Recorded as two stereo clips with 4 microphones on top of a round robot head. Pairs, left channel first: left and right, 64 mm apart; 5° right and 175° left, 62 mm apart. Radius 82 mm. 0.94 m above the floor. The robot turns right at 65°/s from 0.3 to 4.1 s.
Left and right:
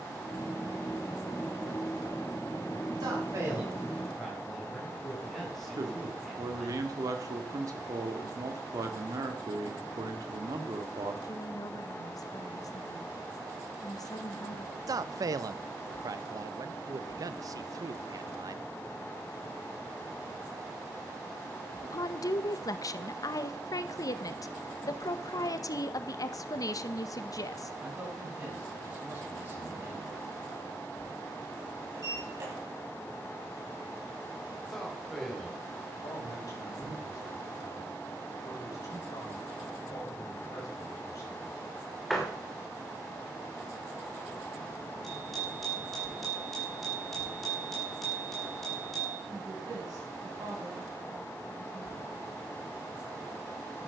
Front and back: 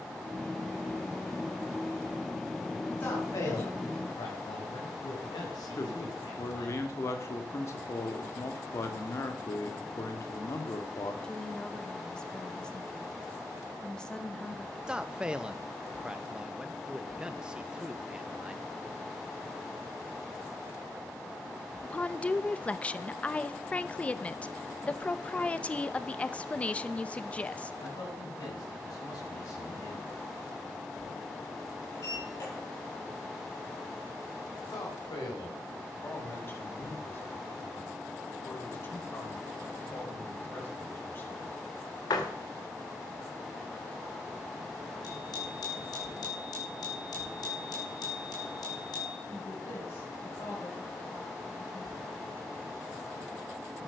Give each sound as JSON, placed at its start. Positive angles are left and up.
{"t": 3.0, "sound": "a man speaking", "azimuth_deg": -70, "distance_m": 6.0}
{"t": 5.8, "sound": "a man speaking", "azimuth_deg": -50, "distance_m": 1.9}
{"t": 11.2, "sound": "a woman speaking", "azimuth_deg": 75, "distance_m": 1.9}
{"t": 14.9, "sound": "a man speaking", "azimuth_deg": -105, "distance_m": 0.8}
{"t": 21.8, "sound": "a woman speaking", "azimuth_deg": 65, "distance_m": 0.8}
{"t": 27.8, "sound": "a man speaking", "azimuth_deg": -30, "distance_m": 10.0}
{"t": 31.9, "sound": "a sliding door", "azimuth_deg": -45, "distance_m": 9.5}
{"t": 34.7, "sound": "a man speaking", "azimuth_deg": 5, "distance_m": 5.5}
{"t": 36.0, "sound": "a man speaking", "azimuth_deg": 50, "distance_m": 8.0}
{"t": 42.1, "sound": "a door slam", "azimuth_deg": 0, "distance_m": 3.0}
{"t": 45.0, "sound": "a bicycle bell", "azimuth_deg": 0, "distance_m": 7.5}
{"t": 49.3, "sound": "a woman speaking", "azimuth_deg": -55, "distance_m": 7.5}